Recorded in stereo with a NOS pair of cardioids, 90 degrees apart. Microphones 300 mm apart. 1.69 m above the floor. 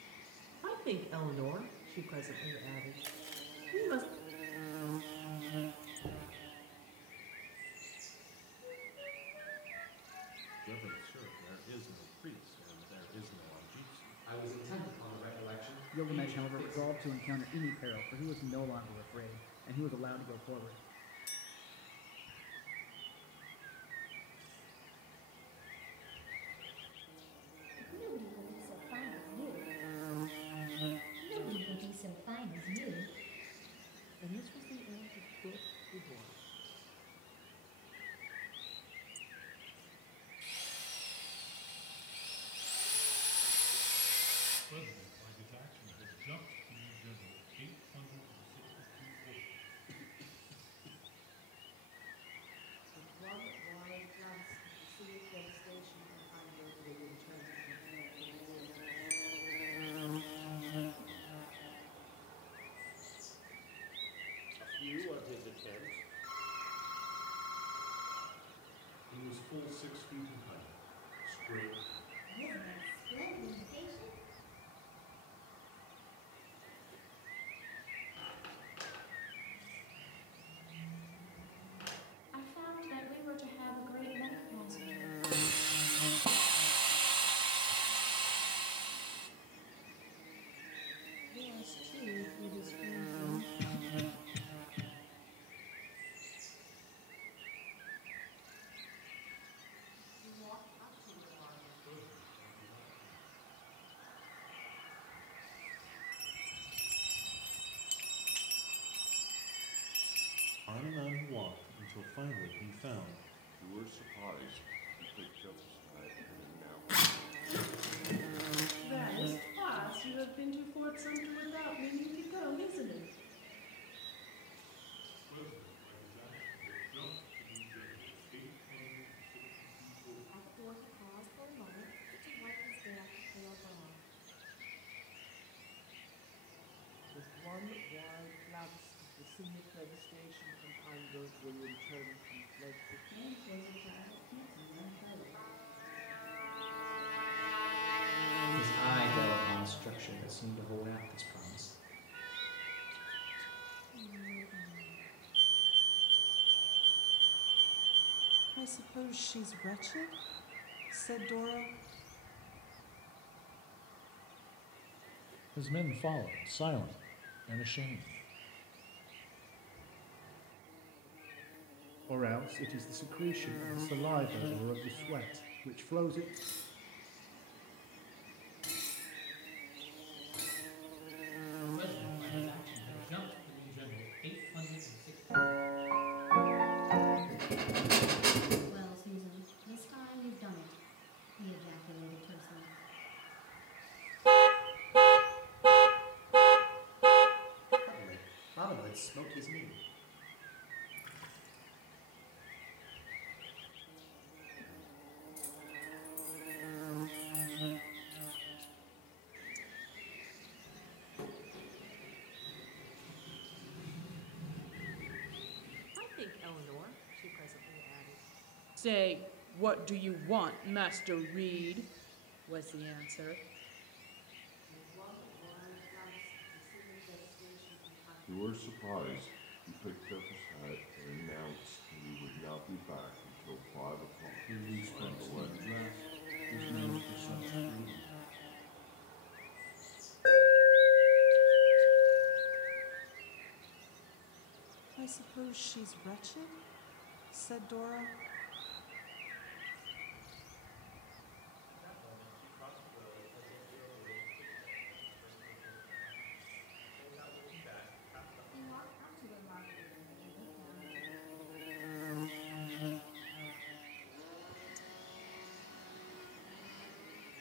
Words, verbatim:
I think, Eleanor, she presently added, we must... Reverend sir, there is no priest, and there is no Anjutsu. I was intent upon the recollection. Gilgamesh, however, resolved to encounter any peril, for he was no longer afraid, and he was allowed to go forward. Nobody will be so fine as you. Nobody will be so fine as you. And this was the end of Book one. President, by detachment, has jumped to New General eight hundred sixty-two orders. But one wide glance at the sea of devastation behind those who will return to the A few of his attempts. He was full six feet in height, straight. Isn't that splendid invitation? On and on he walked until finally he found. You were surprised you picked up tonight and now. That is twice you have been to Fort Sumter without meaning to go, isn't it? At the door he paused for a moment to wipe his back pale brow. With one wide glance at the sea of devastation and anger will return from fled to and was a child His eye fell upon a structure that seemed to hold out this promise. I suppose she's wretched, said Dora. His men followed, silent and ashamed. Or else it is the secretion of the saliva or of the sweat which flows it. Well, Susan, this time you've done it, he ejaculated tersely. Robin Hood smoked his knee. Eleanor, she presently added. Say, what do you want, Master Reed? Was the answer. You were surprised. You picked up his hat and announced that he would not be back until five o'clock. He leaves from the way. His name is Reed. I suppose she's wretched, said Dora.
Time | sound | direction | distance
0.6 | a woman speaking | 70° right | 0.8 m
3.0 | chewing | 10° right | 1.5 m
6.0 | knocking | 40° right | 0.9 m
8.6 | a flute | 25° left | 1.0 m
10.7 | a man speaking | 65° left | 1.1 m
14.3 | a man speaking | 65° left | 2 m
15.9 | a man speaking | 45° left | 0.5 m
21.3 | a chime | 65° left | 1.7 m
27.9 | a woman speaking | 20° right | 1.0 m
31.2 | a woman speaking | 30° right | 1.6 m
34.2 | a woman speaking | 15° left | 0.7 m
40.4 | a drill | 40° left | 1.5 m
44.7 | a man speaking | 25° right | 1.6 m
49.9 | a cough | 60° left | 1.8 m
53.0 | a woman speaking | 50° left | 1.7 m
59.1 | a bell | 10° left | 1.0 m
64.6 | a man speaking | 20° left | 1.2 m
66.2 | a phone ringing | 55° left | 2 m
69.1 | a man speaking | 70° left | 2 m
72.3 | a woman speaking | 65° left | 3 m
78.2 | a squeak | 70° left | 3.5 m
82.3 | a woman speaking | 55° left | 2 m
85.2 | a hiss | 15° right | 0.7 m
91.3 | a woman speaking | 30° left | 0.7 m
93.6 | a cough | 40° left | 0.6 m
100.2 | a woman speaking | 70° left | 3 m
101.8 | a man speaking | 60° left | 2 m
106.1 | a bell | 5° right | 0.6 m
110.7 | a man speaking | 25° right | 0.9 m
113.6 | a man speaking | 15° right | 0.9 m
116.9 | a zipper | 50° left | 1.0 m
118.8 | a woman speaking | 65° left | 1.7 m
125.3 | a man speaking | 70° left | 3 m
130.3 | a woman speaking | 70° left | 1.4 m
137.1 | a woman speaking | straight ahead | 0.8 m
143.1 | a woman speaking | 65° left | 1.7 m
145.3 | a trumpet | 65° left | 2.0 m
148.6 | a man speaking | 50° left | 1.7 m
152.1 | a trumpet | 45° right | 1.1 m
153.9 | whispering | 35° left | 0.8 m
155.3 | a fire alarm | 25° right | 1.6 m
158.6 | a woman speaking | 40° left | 0.6 m
165.6 | a man speaking | 20° left | 0.5 m
172.1 | a man speaking | 35° right | 0.5 m
176.3 | dishes clattering | 65° left | 2.5 m
181.8 | a man speaking | 60° left | 2.5 m
185.3 | a piano | 35° right | 0.9 m
187.3 | breathing | 35° right | 1.1 m
188.7 | a woman speaking | 55° left | 2 m
194.2 | an alarm | 20° right | 0.7 m
197.9 | a man speaking | 45° left | 1.3 m
201.0 | a splash | 30° left | 1.1 m
205.4 | keys jangling | 70° left | 2.5 m
210.7 | cutlery clinking | 70° left | 3.5 m
216.0 | a woman speaking | 65° right | 0.8 m
218.8 | a woman speaking | 65° right | 0.5 m
224.7 | a woman speaking | 70° left | 3 m
228.3 | a man speaking | 20° left | 0.9 m
234.5 | a man speaking | 55° left | 2 m
240.2 | an alarm | 70° left | 3 m
245.0 | a woman speaking | 55° left | 0.6 m
251.7 | a man speaking | 65° left | 2 m
258.5 | a woman speaking | 40° left | 1.0 m
264.0 | a blender | 60° left | 1.8 m